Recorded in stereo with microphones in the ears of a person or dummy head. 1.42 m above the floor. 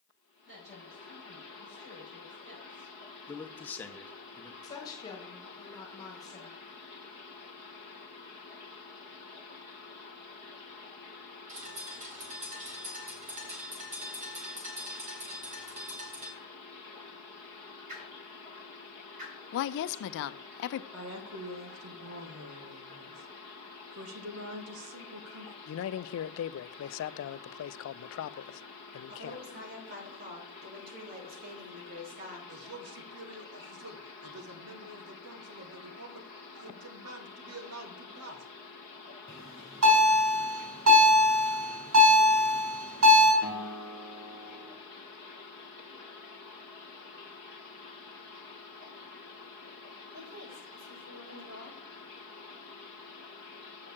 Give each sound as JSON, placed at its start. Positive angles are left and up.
{"t": 0.5, "sound": "a woman speaking", "side_deg": -55, "distance_m": 6.0}
{"t": 3.3, "sound": "a man speaking", "side_deg": 20, "distance_m": 1.2}
{"t": 4.6, "sound": "a woman speaking", "side_deg": 30, "distance_m": 2.0}
{"t": 11.5, "sound": "a bird", "side_deg": -35, "distance_m": 1.4}
{"t": 17.9, "sound": "a whoosh", "side_deg": -35, "distance_m": 6.0}
{"t": 19.5, "sound": "a woman speaking", "side_deg": 60, "distance_m": 0.6}
{"t": 20.9, "sound": "a woman speaking", "side_deg": -80, "distance_m": 1.8}
{"t": 25.7, "sound": "a man speaking", "side_deg": 70, "distance_m": 0.5}
{"t": 29.1, "sound": "a woman speaking", "side_deg": -45, "distance_m": 3.0}
{"t": 32.5, "sound": "a man speaking", "side_deg": -70, "distance_m": 1.4}
{"t": 39.3, "sound": "a bell", "side_deg": -80, "distance_m": 5.0}
{"t": 43.4, "sound": "a guitar", "side_deg": -45, "distance_m": 2.0}
{"t": 50.1, "sound": "a woman speaking", "side_deg": -85, "distance_m": 5.5}